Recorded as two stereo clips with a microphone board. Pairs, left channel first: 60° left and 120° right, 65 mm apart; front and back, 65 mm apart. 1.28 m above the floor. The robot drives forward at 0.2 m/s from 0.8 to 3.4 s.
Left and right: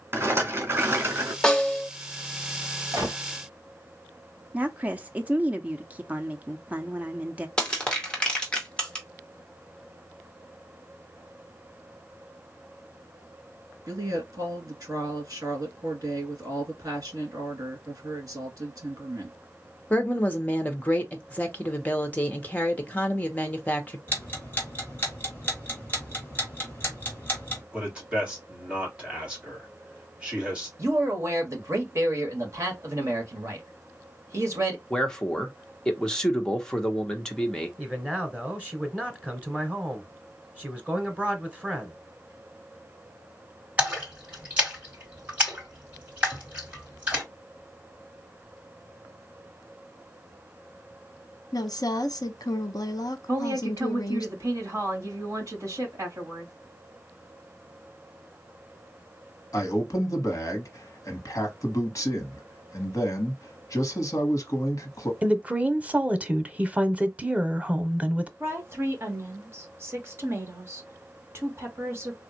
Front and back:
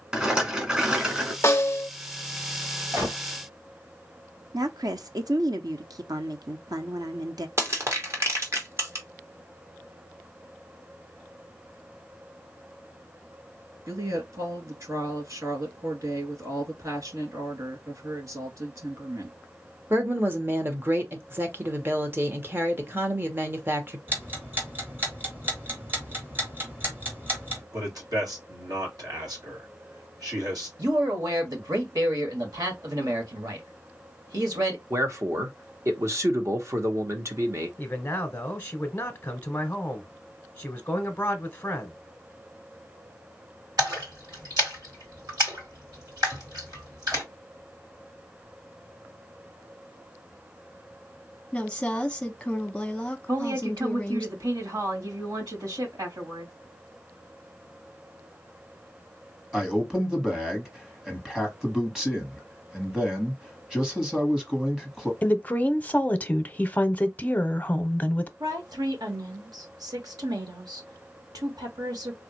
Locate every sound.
0.1 s a rattle: 110° right, 1.3 m; by 1.3 s 120° right, 1.3 m
1.4 s a snare drum: 15° right, 0.9 m
2.9 s a gunshot: 160° right, 1.7 m
4.5 s a woman speaking: 175° left, 0.6 m
7.6 s crushing: 135° left, 1.1 m
13.9 s a woman speaking: 150° right, 2 m
19.9 s a woman speaking: 125° left, 0.9 m
24.1 s ticking: 120° left, 1.5 m
27.7 s a man speaking: 165° left, 1.8 m
30.8 s a man speaking: 165° right, 1.4 m
34.9 s a man speaking: 140° left, 0.9 m
37.8 s a man speaking: 50° right, 0.7 m
43.8 s a splash: 170° left, 3 m
51.5 s a woman speaking: 75° left, 0.7 m
53.3 s a woman speaking: 165° right, 2 m
59.5 s a man speaking: 100° left, 1.1 m
65.2 s a woman speaking: 60° right, 0.6 m
68.4 s a woman speaking: 170° right, 1.1 m